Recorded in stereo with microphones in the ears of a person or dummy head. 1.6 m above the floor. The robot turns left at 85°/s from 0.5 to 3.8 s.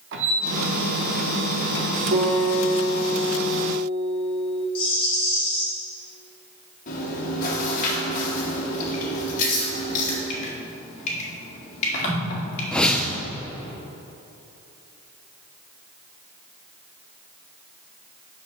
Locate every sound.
0.1 s a squeak: 65° right (ahead or behind), 0.9 m; by 2.0 s 40° left (ahead or behind), 0.9 m
2.1 s a guitar: 85° right, 1.3 m; by 4.7 s 135° left, 1.3 m
4.8 s a rattle: 30° left (ahead or behind), 2.5 m
6.9 s chewing: 45° left (ahead or behind), 1.7 m
10.3 s dripping: 40° left (ahead or behind), 1.9 m
12.7 s a whoosh: 5° left (ahead or behind), 0.7 m